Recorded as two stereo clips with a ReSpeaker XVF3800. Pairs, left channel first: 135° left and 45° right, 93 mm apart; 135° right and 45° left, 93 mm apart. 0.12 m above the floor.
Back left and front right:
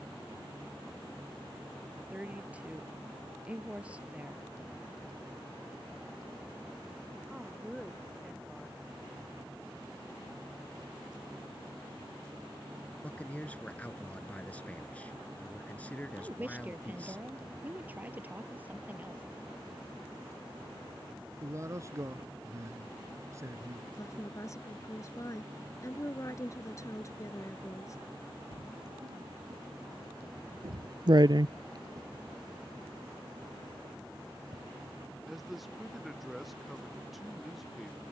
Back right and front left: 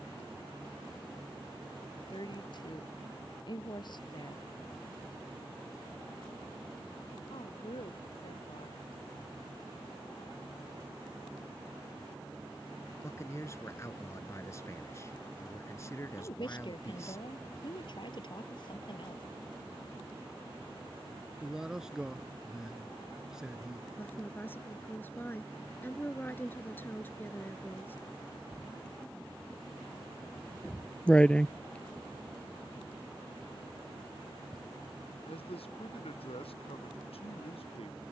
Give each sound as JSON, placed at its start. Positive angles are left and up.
{"t": 2.1, "sound": "a woman speaking", "azimuth_deg": -120}
{"t": 7.3, "sound": "a woman speaking", "azimuth_deg": -135}
{"t": 13.0, "sound": "a man speaking", "azimuth_deg": -160}
{"t": 16.2, "sound": "a woman speaking", "azimuth_deg": -115}
{"t": 21.4, "sound": "a man speaking", "azimuth_deg": -35}
{"t": 24.0, "sound": "a woman speaking", "azimuth_deg": 165}
{"t": 28.5, "sound": "writing", "azimuth_deg": -60}
{"t": 35.3, "sound": "a man speaking", "azimuth_deg": -135}